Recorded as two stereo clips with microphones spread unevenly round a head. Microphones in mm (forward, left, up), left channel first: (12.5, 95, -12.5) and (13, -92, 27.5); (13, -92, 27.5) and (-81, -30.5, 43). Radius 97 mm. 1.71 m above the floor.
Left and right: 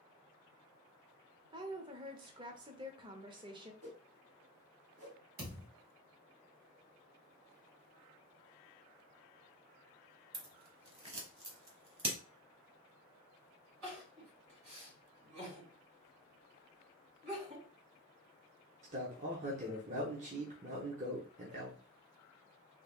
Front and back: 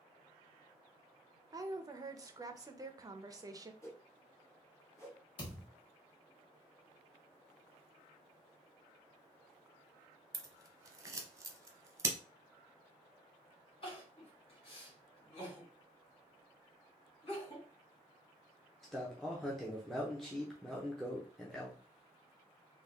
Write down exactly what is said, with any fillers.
I overheard scraps of their conversation. Stop all hunting with mountain sheep, mountain goat, and elk.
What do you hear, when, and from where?
1.5 s a woman speaking: 155° right, 0.6 m
3.8 s a whoosh: 100° right, 1.6 m
5.4 s a thud: 70° right, 2.5 m
10.3 s scissors: 150° right, 0.9 m
13.8 s crying: 75° right, 2.5 m
18.8 s a man speaking: 125° right, 0.9 m